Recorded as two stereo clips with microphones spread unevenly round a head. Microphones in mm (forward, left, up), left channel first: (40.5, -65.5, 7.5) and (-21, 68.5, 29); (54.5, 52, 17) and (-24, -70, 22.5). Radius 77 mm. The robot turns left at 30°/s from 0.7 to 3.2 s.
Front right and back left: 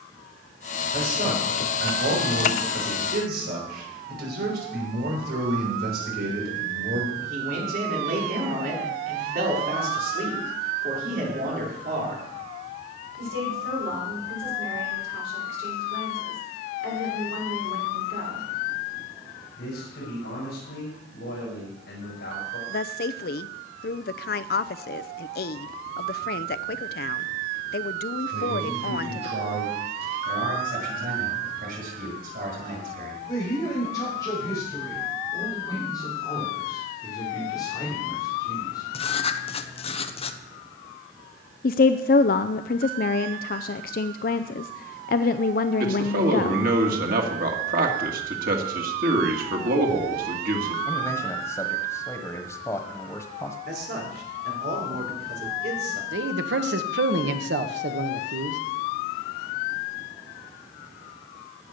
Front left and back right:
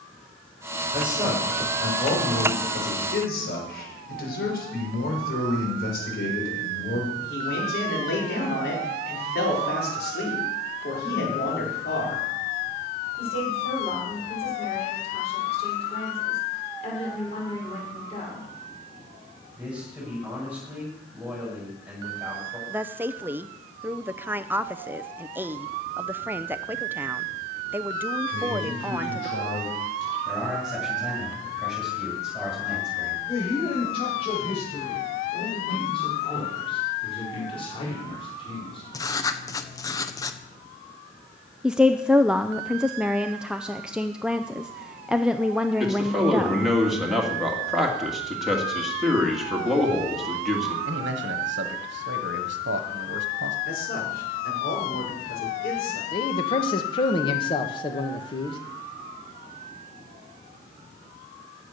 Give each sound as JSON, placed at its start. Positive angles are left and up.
{"t": 0.9, "sound": "a man speaking", "azimuth_deg": 160, "distance_m": 6.5}
{"t": 7.2, "sound": "a man speaking", "azimuth_deg": 85, "distance_m": 6.0}
{"t": 13.2, "sound": "a woman speaking", "azimuth_deg": 115, "distance_m": 6.5}
{"t": 19.6, "sound": "a man speaking", "azimuth_deg": -40, "distance_m": 7.0}
{"t": 22.7, "sound": "a woman speaking", "azimuth_deg": -50, "distance_m": 0.6}
{"t": 28.3, "sound": "a man speaking", "azimuth_deg": 65, "distance_m": 8.0}
{"t": 30.2, "sound": "a man speaking", "azimuth_deg": 150, "distance_m": 7.0}
{"t": 33.3, "sound": "a man speaking", "azimuth_deg": 5, "distance_m": 9.5}
{"t": 35.3, "sound": "a man speaking", "azimuth_deg": 0, "distance_m": 4.5}
{"t": 38.9, "sound": "writing", "azimuth_deg": -10, "distance_m": 1.0}
{"t": 41.6, "sound": "a woman speaking", "azimuth_deg": -40, "distance_m": 0.5}
{"t": 45.8, "sound": "a man speaking", "azimuth_deg": 150, "distance_m": 2.5}
{"t": 50.9, "sound": "a man speaking", "azimuth_deg": -145, "distance_m": 1.2}
{"t": 53.7, "sound": "a man speaking", "azimuth_deg": 95, "distance_m": 4.5}
{"t": 56.1, "sound": "a man speaking", "azimuth_deg": 120, "distance_m": 1.3}